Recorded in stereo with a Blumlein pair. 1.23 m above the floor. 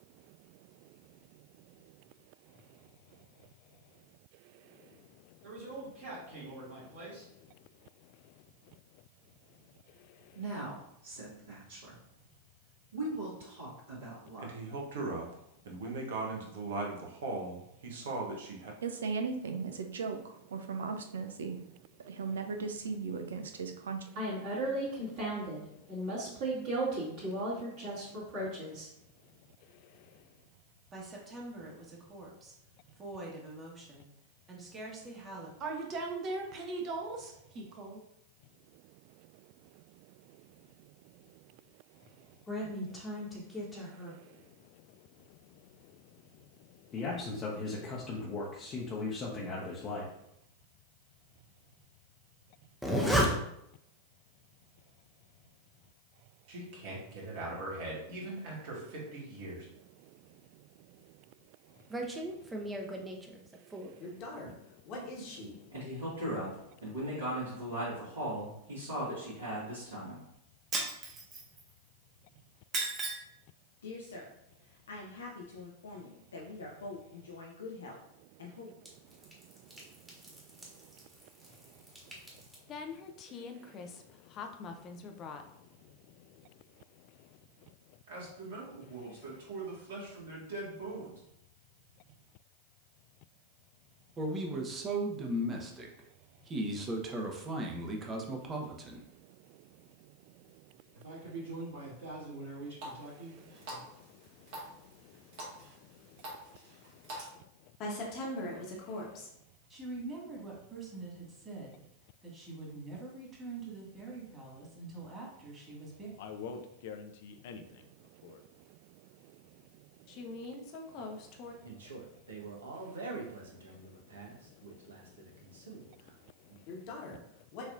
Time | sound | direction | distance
5.4 | a man speaking | 50° right | 2 m
10.3 | a woman speaking | 65° right | 2 m
14.4 | a man speaking | 60° right | 1.1 m
18.8 | a woman speaking | 65° right | 0.5 m
24.1 | a woman speaking | 50° right | 2.5 m
30.9 | a woman speaking | 25° right | 1.4 m
35.6 | a woman speaking | 30° right | 1.1 m
42.5 | a woman speaking | 15° left | 1.2 m
46.9 | a man speaking | 25° left | 0.9 m
52.8 | a zipper | straight ahead | 0.8 m
56.5 | a man speaking | 50° right | 2.0 m
61.9 | a woman speaking | 10° right | 0.9 m
64.0 | a man speaking | 40° left | 1.3 m
65.7 | a man speaking | 65° right | 2 m
70.7 | breaking glass | 30° right | 1.1 m
73.8 | a woman speaking | 65° left | 0.7 m
78.8 | dripping | 10° right | 1.5 m
82.7 | a woman speaking | 30° left | 0.6 m
88.1 | a man speaking | 60° right | 2 m
94.2 | a man speaking | 20° right | 1.0 m
100.9 | a man speaking | 55° right | 2.5 m
102.8 | a running tap | 45° right | 1.7 m
107.8 | a woman speaking | 40° left | 1.2 m
109.7 | a woman speaking | 20° right | 2 m
116.2 | a man speaking | 55° left | 0.5 m
120.1 | a woman speaking | 40° left | 0.9 m
121.6 | a man speaking | 65° right | 1.2 m
126.7 | a man speaking | 45° left | 1.2 m